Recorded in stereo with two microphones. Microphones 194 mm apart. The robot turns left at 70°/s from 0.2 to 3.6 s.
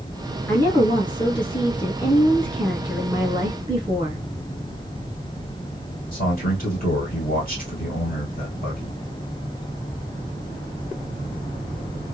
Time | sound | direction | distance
0.5 | a woman speaking | 10° left (ahead or behind) | 1.2 m
6.1 | a man speaking | 50° left (ahead or behind) | 2 m